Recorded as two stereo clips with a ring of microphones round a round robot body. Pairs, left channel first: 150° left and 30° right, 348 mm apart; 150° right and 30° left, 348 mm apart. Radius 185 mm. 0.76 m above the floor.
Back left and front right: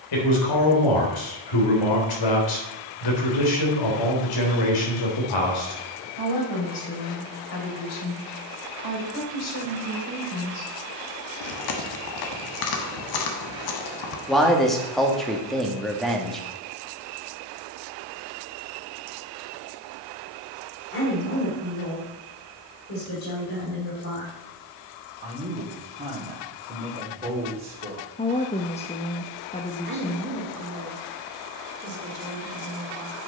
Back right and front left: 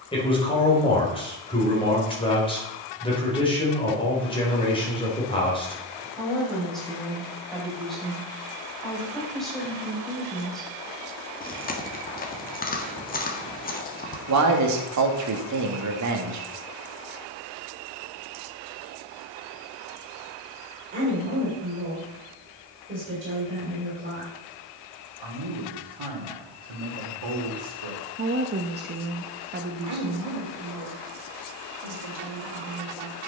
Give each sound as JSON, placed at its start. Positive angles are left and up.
{"t": 0.1, "sound": "a man speaking", "azimuth_deg": 135, "distance_m": 3.5}
{"t": 6.2, "sound": "a woman speaking", "azimuth_deg": 120, "distance_m": 4.0}
{"t": 11.4, "sound": "chewing", "azimuth_deg": 145, "distance_m": 1.5}
{"t": 14.3, "sound": "a man speaking", "azimuth_deg": 60, "distance_m": 1.8}
{"t": 20.9, "sound": "a woman speaking", "azimuth_deg": 95, "distance_m": 4.0}
{"t": 25.2, "sound": "a man speaking", "azimuth_deg": 35, "distance_m": 2.5}
{"t": 28.2, "sound": "a woman speaking", "azimuth_deg": 85, "distance_m": 0.9}
{"t": 29.9, "sound": "a woman speaking", "azimuth_deg": 30, "distance_m": 3.0}